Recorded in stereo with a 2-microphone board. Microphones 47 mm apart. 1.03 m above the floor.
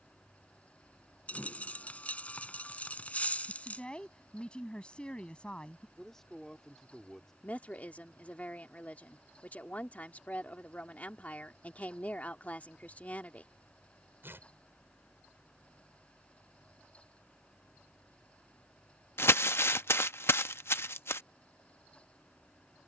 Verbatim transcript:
Today, meeting her serious eye. Let us go off into the woods. Mithraism is a variant religion, which at one time spread over the Roman Empire and came near outclassing Christianity.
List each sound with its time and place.
1.3 s a dropped coin: 30° left (ahead or behind)
3.5 s a woman speaking: 20° left (ahead or behind)
6.0 s a man speaking: 10° left (ahead or behind)
7.4 s a woman speaking: 30° left (ahead or behind)
14.2 s tearing paper: 50° right (ahead or behind)
19.2 s crumpling: 55° left (ahead or behind)